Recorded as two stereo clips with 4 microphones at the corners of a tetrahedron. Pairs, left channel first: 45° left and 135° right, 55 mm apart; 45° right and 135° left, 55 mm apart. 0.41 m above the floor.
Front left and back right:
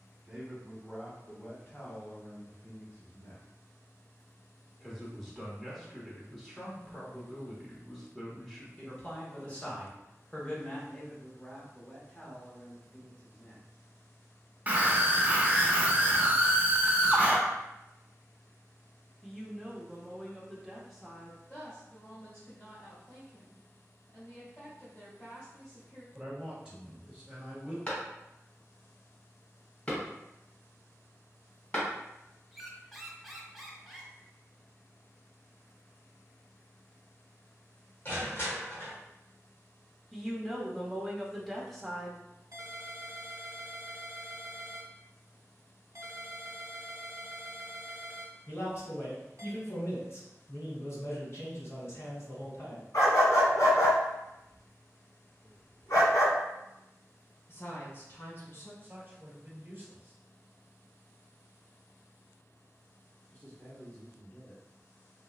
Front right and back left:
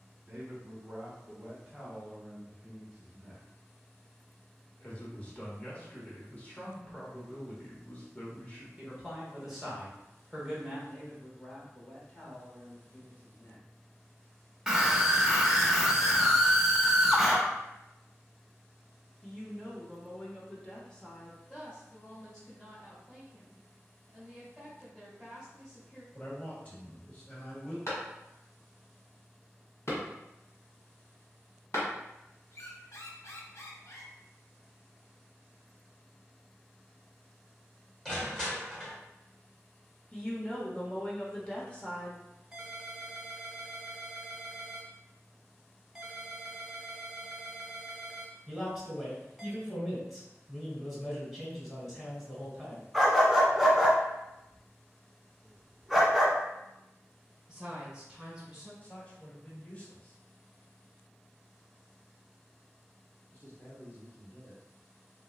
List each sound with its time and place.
0.3 s a man speaking: 150° left, 1.2 m; by 3.5 s 40° left, 1.8 m
4.8 s a man speaking: 45° right, 1.1 m
8.8 s a man speaking: 65° left, 1.2 m
10.9 s a man speaking: 5° right, 1.1 m
14.7 s a scream: 150° right, 0.8 m
19.2 s a woman speaking: 50° right, 0.8 m
21.5 s a woman speaking: 20° left, 1.8 m
26.1 s a man speaking: 75° right, 1.5 m
27.9 s a clap: 15° right, 1.8 m
32.5 s a squeak: 45° right, 0.7 m
38.0 s crushing: 25° left, 1.5 m
40.1 s a woman speaking: 35° right, 0.9 m
42.5 s a ringtone: 145° right, 1.0 m
48.5 s a man speaking: 40° left, 1.5 m
52.9 s a dog barking: 45° left, 1.4 m
57.5 s a woman speaking: 65° left, 1.1 m
58.8 s a man speaking: 100° right, 1.2 m
63.3 s a man speaking: 5° right, 1.5 m